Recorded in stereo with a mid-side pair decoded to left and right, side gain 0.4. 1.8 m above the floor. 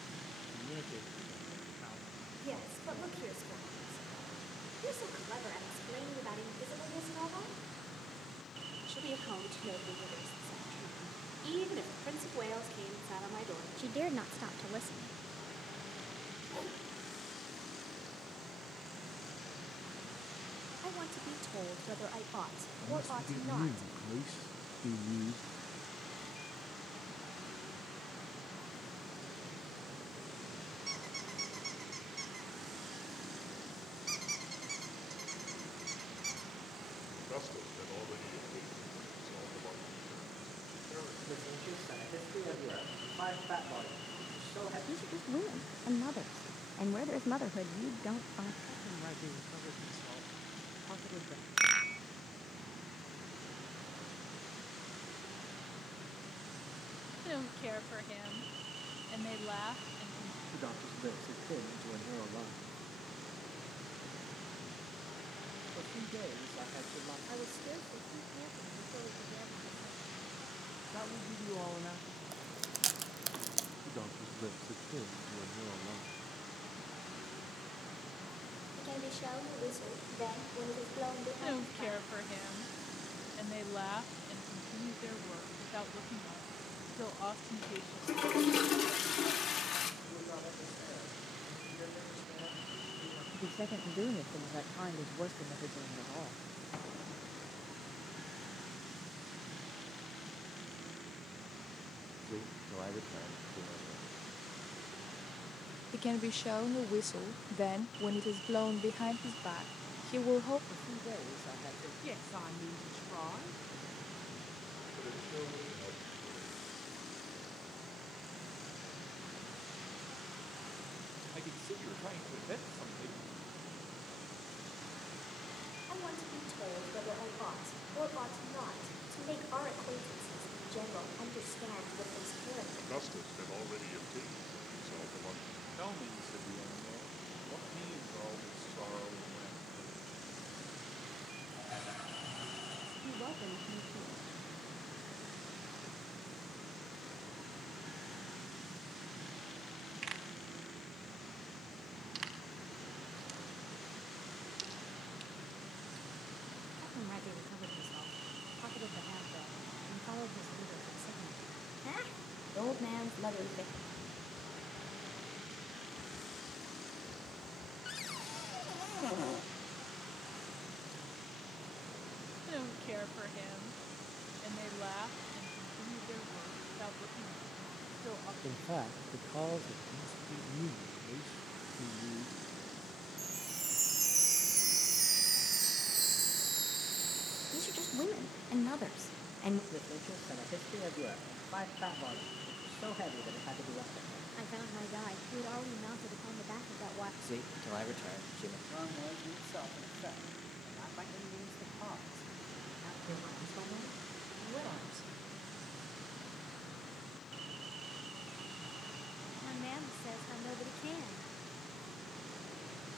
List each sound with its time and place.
0.4 s a man speaking: 5° left, 1.4 m; by 3.3 s 35° left, 3 m
2.4 s a woman speaking: 40° right, 6 m
8.8 s a woman speaking: 45° right, 4.5 m
13.8 s a woman speaking: 35° right, 0.7 m
16.5 s a whoosh: 15° left, 3.5 m
20.8 s a woman speaking: 55° right, 1.9 m
22.8 s a man speaking: 50° left, 0.6 m
30.9 s a squeak: 30° right, 3 m
37.2 s a man speaking: 40° left, 6 m
41.3 s a man speaking: 60° right, 5.5 m
44.9 s a woman speaking: 30° left, 0.6 m
48.6 s a woman speaking: 50° left, 1.2 m
51.6 s a rattle: 20° right, 0.6 m
57.1 s a woman speaking: 15° left, 0.6 m
60.5 s a man speaking: 60° right, 3.5 m
65.8 s a man speaking: 50° right, 2.5 m
67.3 s a woman speaking: 65° right, 1.5 m
70.9 s a woman speaking: 20° left, 2.0 m
72.3 s chewing: 50° right, 0.6 m
73.8 s a man speaking: 15° right, 0.7 m
78.8 s a woman speaking: 30° left, 7.5 m
81.2 s a woman speaking: 35° left, 0.9 m
87.6 s a toilet flushing: 70° left, 3 m
90.0 s a man speaking: 65° left, 9.5 m
93.3 s a woman speaking: 5° left, 0.5 m
96.7 s an explosion: 45° left, 1.5 m
102.2 s a man speaking: straight ahead, 1.2 m
105.9 s a woman speaking: 45° left, 0.6 m
110.7 s a man speaking: 25° left, 2.5 m
112.0 s a woman speaking: 25° left, 1.5 m
115.0 s a man speaking: 40° left, 8.5 m
121.3 s a man speaking: 30° right, 1.9 m
125.9 s a woman speaking: 40° left, 8 m
132.8 s a man speaking: 15° left, 3 m
135.8 s a man speaking: 15° right, 3 m
141.5 s a toilet flushing: 45° left, 7.5 m
143.0 s a woman speaking: 60° right, 1.8 m
150.0 s a pop: 55° right, 9.5 m
156.8 s a woman speaking: 65° right, 2.5 m
161.8 s a woman speaking: 50° left, 3.5 m
163.7 s tapping: 50° left, 9.5 m
167.8 s a cupboard door: 60° left, 1.2 m
172.3 s a woman speaking: 25° right, 1.4 m
178.4 s a man speaking: 15° right, 1.0 m
179.9 s a man speaking: 25° left, 1.6 m
183.2 s a chime: 40° right, 0.7 m
187.5 s a woman speaking: 40° left, 1.8 m
189.7 s a man speaking: 20° left, 2.5 m
194.4 s a woman speaking: 5° right, 2 m
197.2 s a man speaking: 15° left, 3 m
198.7 s a man speaking: 10° left, 4 m
203.1 s a woman speaking: 65° right, 6.5 m
209.4 s a woman speaking: 55° left, 1.5 m